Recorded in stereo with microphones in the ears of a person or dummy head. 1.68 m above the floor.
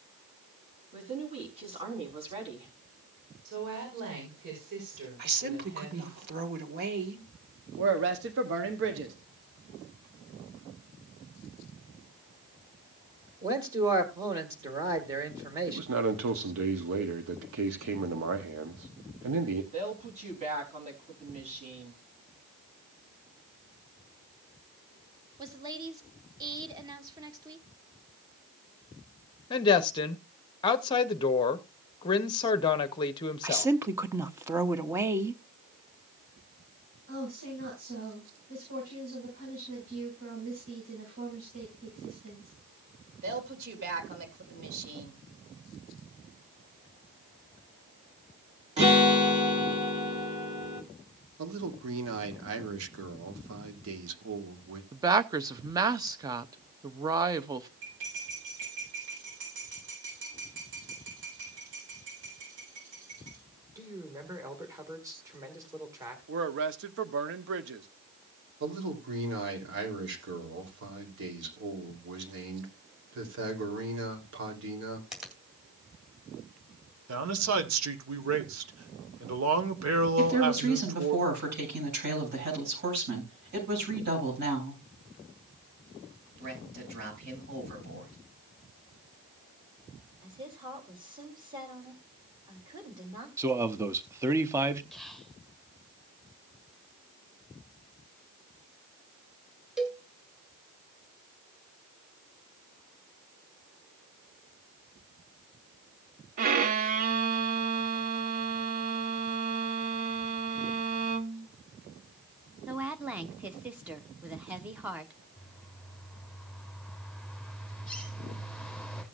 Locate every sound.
0.9 s a woman speaking: 30° right (ahead or behind), 4 m
3.5 s a woman speaking: 80° right, 5 m
5.2 s a woman speaking: 55° right (ahead or behind), 2 m
7.8 s a man speaking: 70° right (ahead or behind), 1.1 m
13.4 s a man speaking: 30° right (ahead or behind), 1.6 m
15.7 s a man speaking: 75° right (ahead or behind), 1.0 m
19.7 s a woman speaking: 35° right (ahead or behind), 3.5 m
25.4 s a woman speaking: 25° right (ahead or behind), 1.5 m
29.5 s a woman speaking: 25° left (ahead or behind), 0.7 m
33.4 s a woman speaking: 15° right (ahead or behind), 0.8 m
37.1 s a woman speaking: 70° right (ahead or behind), 8.5 m
43.2 s a woman speaking: 70° right (ahead or behind), 3.5 m
48.8 s a guitar: 30° right (ahead or behind), 2 m
51.4 s a man speaking: 75° right (ahead or behind), 1.5 m
54.9 s a woman speaking: 20° right (ahead or behind), 0.7 m
57.8 s cutlery clinking: 70° right (ahead or behind), 7.5 m
63.8 s a man speaking: 15° right (ahead or behind), 2 m
66.3 s a man speaking: 65° right (ahead or behind), 0.9 m
68.6 s a man speaking: 70° right (ahead or behind), 3.5 m
75.1 s a finger snap: centre (ahead or behind), 2 m
77.1 s a man speaking: 80° right, 1.6 m
80.2 s a woman speaking: 60° right (ahead or behind), 8 m
86.4 s a man speaking: 65° right (ahead or behind), 9.5 m
90.2 s a woman speaking: 25° right (ahead or behind), 3 m
93.4 s a man speaking: 15° right (ahead or behind), 0.7 m
94.9 s whispering: centre (ahead or behind), 1.2 m
99.8 s a cowbell: 5° right (ahead or behind), 2.0 m
106.4 s a violin: 45° right (ahead or behind), 0.6 m
112.7 s a woman speaking: 5° right (ahead or behind), 0.7 m
115.4 s a bird: 5° left (ahead or behind), 4.5 m